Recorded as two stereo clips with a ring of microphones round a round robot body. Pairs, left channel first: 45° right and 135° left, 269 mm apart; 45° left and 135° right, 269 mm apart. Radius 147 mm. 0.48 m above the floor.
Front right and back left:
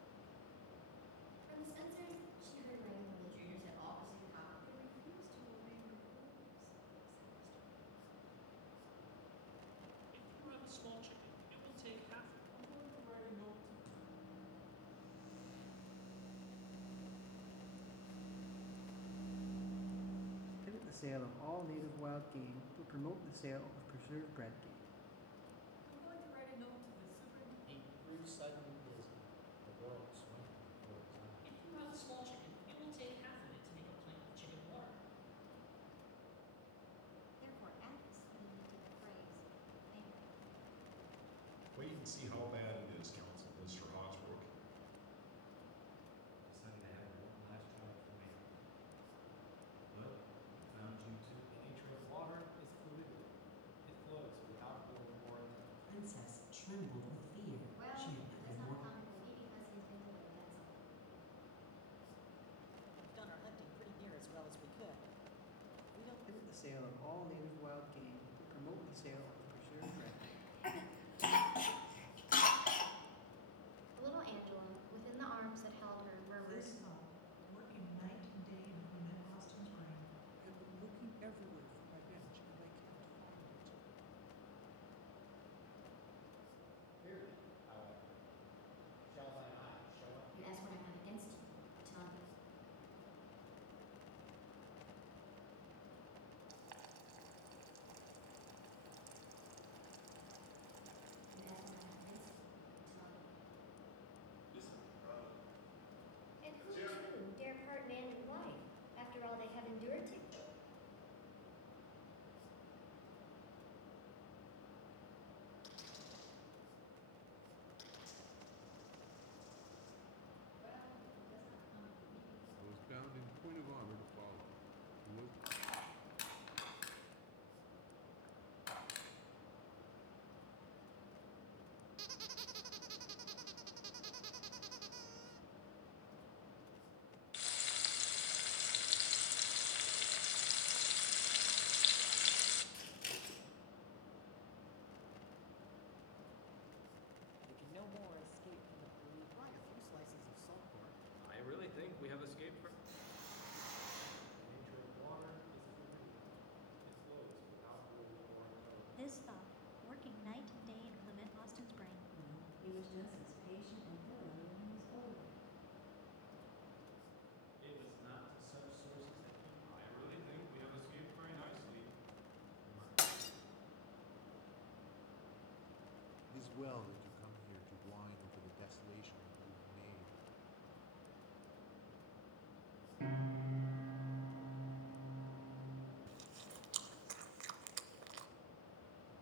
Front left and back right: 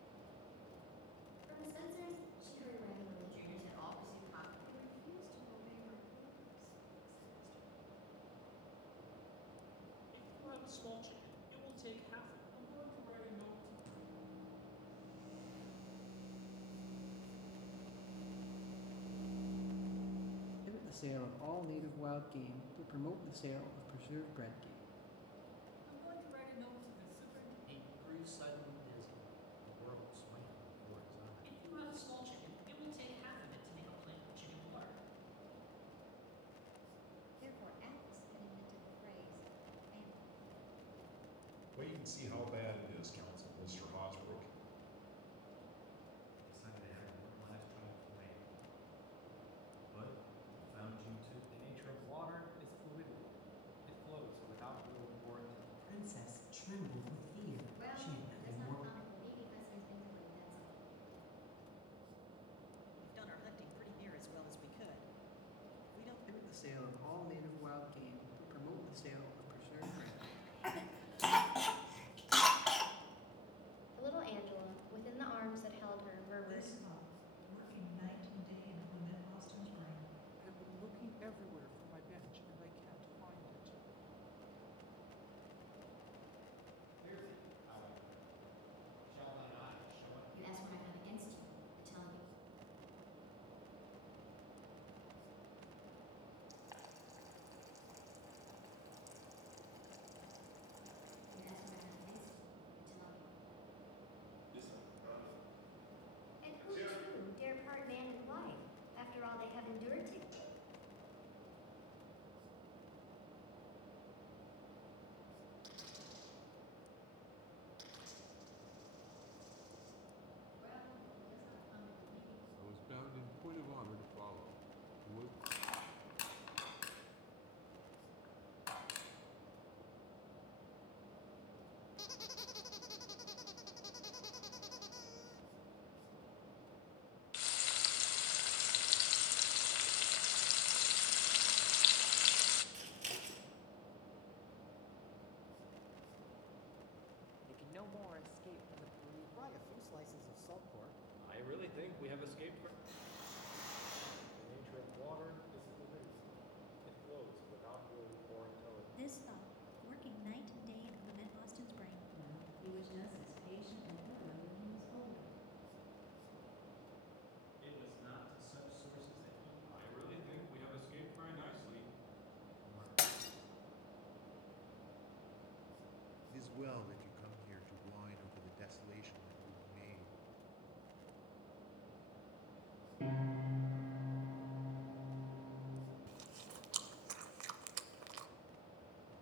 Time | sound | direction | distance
1.5 | a woman speaking | 140° left | 6.5 m
3.2 | a woman speaking | 165° right | 5.5 m
4.6 | a woman speaking | 175° right | 3.5 m
10.1 | a man speaking | 120° left | 2 m
12.5 | a man speaking | 150° right | 4.5 m
13.8 | a microwave | 75° right | 4.5 m
20.7 | a man speaking | 20° left | 1.0 m
25.9 | a man speaking | 85° right | 3 m
27.7 | a man speaking | 155° right | 2.5 m
31.4 | a man speaking | 100° right | 6.5 m
37.4 | a woman speaking | 75° right | 2.5 m
41.8 | a man speaking | 175° left | 2.5 m
46.4 | a man speaking | 170° right | 6.5 m
51.5 | a man speaking | 50° right | 4 m
55.7 | a woman speaking | 15° right | 4.5 m
57.8 | a woman speaking | 170° left | 5 m
63.0 | a man speaking | 20° left | 1.6 m
66.3 | a man speaking | 15° left | 1.8 m
69.8 | a cough | 45° right | 1.2 m
74.0 | a woman speaking | 105° left | 2 m
76.4 | a woman speaking | 65° right | 5 m
80.4 | a woman speaking | 145° left | 1.2 m
87.0 | a man speaking | 125° right | 2.5 m
90.3 | a woman speaking | 90° right | 4.5 m
96.5 | boiling | 145° left | 1.4 m
101.3 | a woman speaking | 165° left | 7 m
104.5 | running footsteps | 90° right | 0.9 m
106.4 | a woman speaking | 15° left | 2 m
110.3 | a cowbell | 55° right | 4 m
115.6 | a dropped coin | 80° right | 7 m
120.6 | a woman speaking | 110° right | 6.5 m
122.6 | a man speaking | 170° left | 0.8 m
125.4 | crushing | 5° left | 2.5 m
132.0 | a squeak | 120° left | 0.6 m
137.3 | frying | 5° left | 0.6 m
142.7 | scissors | 85° right | 1.8 m
147.5 | a woman speaking | 40° right | 0.9 m
149.4 | a man speaking | 30° right | 1.2 m
151.2 | a man speaking | 80° right | 1.6 m
152.8 | a whoosh | 140° left | 7 m
154.4 | a man speaking | 130° left | 1.9 m
158.9 | a woman speaking | 40° left | 1.4 m
162.1 | a woman speaking | 65° right | 4.5 m
167.6 | a man speaking | 175° right | 8.5 m
169.7 | a man speaking | 140° left | 5 m
173.0 | breaking glass | 15° right | 1.0 m
176.3 | a man speaking | 105° right | 0.9 m
183.0 | a piano | 160° left | 3 m
186.1 | chewing | 175° right | 0.5 m